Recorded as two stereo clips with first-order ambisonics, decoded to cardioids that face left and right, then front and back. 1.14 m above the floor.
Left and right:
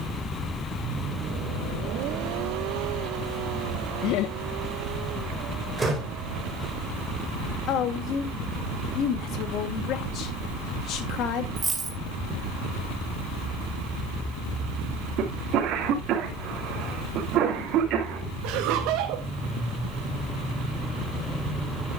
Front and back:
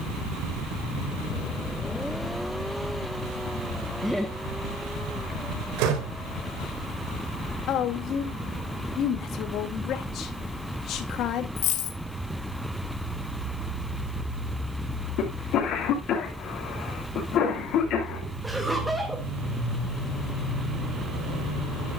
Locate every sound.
4.0 s laughter: 90° left, 1.1 m
5.8 s a door slam: 170° right, 3.5 m
7.7 s a woman speaking: 45° left, 2 m
11.6 s a dropped coin: 15° right, 2.5 m
15.2 s a cough: 45° right, 3 m
18.4 s laughter: 95° right, 1.6 m